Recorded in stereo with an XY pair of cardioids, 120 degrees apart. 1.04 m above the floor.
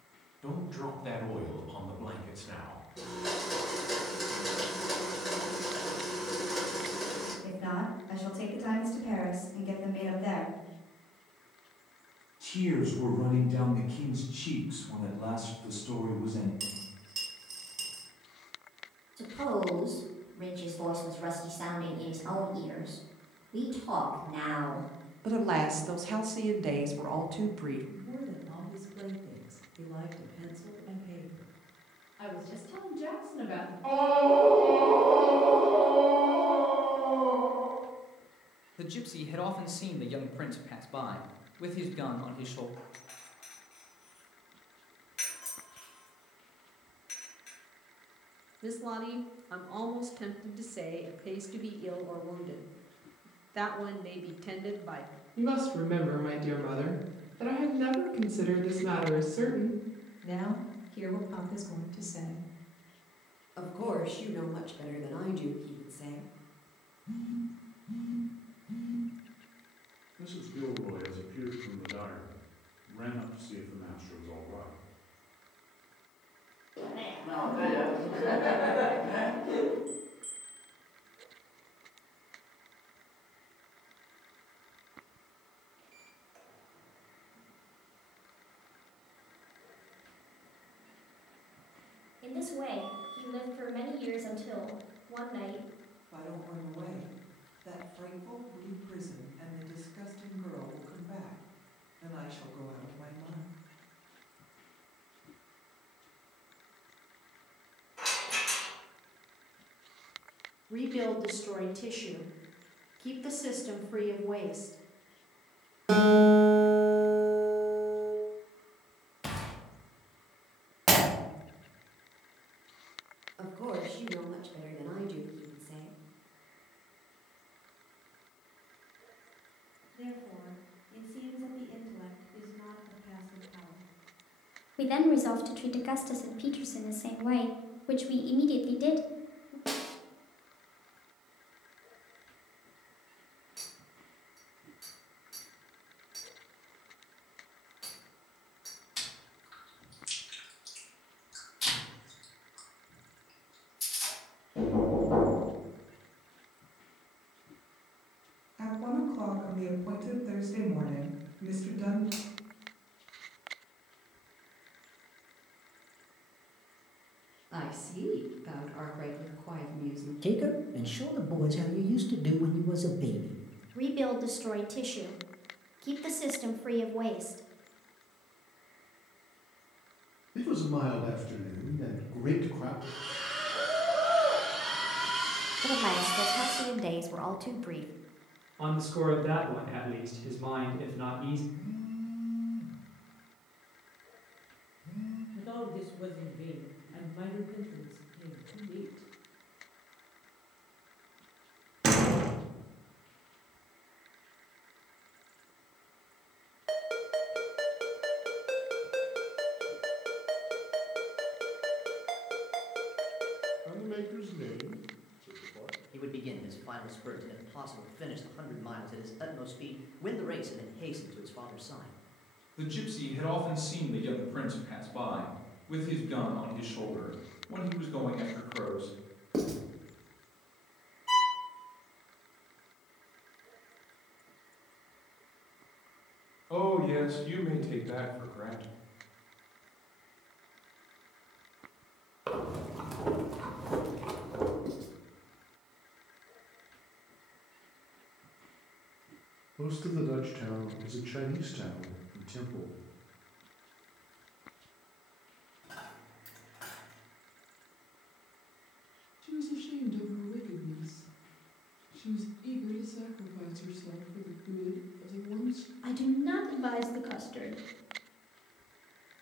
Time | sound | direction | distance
0.4 | a man speaking | 20° left | 1.4 m
3.0 | a blender | straight ahead | 1.7 m
7.4 | a woman speaking | 65° left | 1.5 m
12.4 | a man speaking | 40° left | 1.7 m
16.6 | a dropped coin | 45° right | 1.9 m
19.2 | a woman speaking | 45° right | 1.9 m
25.2 | a woman speaking | 60° right | 0.7 m
27.9 | a woman speaking | 40° right | 1.3 m
32.2 | a woman speaking | 60° left | 1.2 m
33.8 | a scream | 40° right | 0.6 m
38.8 | a man speaking | 65° left | 0.5 m
42.8 | a doorbell | 50° left | 1.8 m
48.6 | a woman speaking | 40° right | 0.6 m
55.4 | a woman speaking | 70° right | 0.9 m
60.2 | a woman speaking | 45° left | 1.1 m
63.6 | a woman speaking | 35° left | 0.8 m
67.1 | a phone buzzing | 20° left | 0.9 m
70.2 | a man speaking | 45° left | 1.8 m
76.8 | laughter | 60° left | 1.3 m
79.9 | a bell | 10° right | 1.8 m
85.8 | a sliding door | 65° right | 1.1 m
92.2 | a woman speaking | 50° right | 1.4 m
96.1 | a woman speaking | 20° right | 1.6 m
108.0 | a rattle | 10° left | 2.0 m
110.7 | a woman speaking | 5° left | 1.1 m
115.9 | a guitar | 45° right | 1.1 m
119.2 | a gunshot | 20° left | 0.8 m
120.9 | breaking glass | 30° right | 1.0 m
123.4 | a woman speaking | 65° right | 0.9 m
129.9 | a woman speaking | 50° left | 1.9 m
134.8 | a woman speaking | 70° left | 0.6 m
139.7 | a snare drum | 5° right | 0.6 m
143.6 | a clink | straight ahead | 1.6 m
149.0 | chewing | 25° left | 1.7 m
154.6 | knocking | 50° left | 1.2 m
158.6 | a woman speaking | 25° right | 1.5 m
162.1 | a finger snap | 55° right | 1.4 m
167.5 | a woman speaking | 25° right | 0.7 m
170.2 | a man speaking | straight ahead | 0.8 m
173.8 | a woman speaking | 30° right | 0.7 m
180.3 | a man speaking | 60° left | 0.7 m
182.8 | a splash | 10° right | 1.7 m
185.6 | a woman speaking | 10° right | 0.5 m
188.6 | a man speaking | 55° right | 1.0 m
191.5 | a phone buzzing | 40° left | 1.2 m
195.3 | a woman speaking | 55° left | 0.6 m
201.8 | a door slam | 65° right | 0.8 m
206.7 | a ringtone | 25° right | 0.6 m
213.7 | a man speaking | 5° right | 0.6 m
215.9 | a man speaking | 25° left | 0.8 m
222.6 | a man speaking | 20° left | 1.3 m
229.3 | writing | 40° right | 0.7 m
231.1 | a violin | 5° right | 1.5 m
236.5 | a man speaking | 45° left | 1.2 m
242.3 | breathing | 20° right | 0.6 m
244.7 | writing | 55° right | 0.8 m
249.6 | a man speaking | 10° right | 0.7 m
255.6 | a dropped coin | 65° left | 1.9 m
259.2 | a woman speaking | 60° left | 0.9 m
265.8 | a woman speaking | 40° left | 0.9 m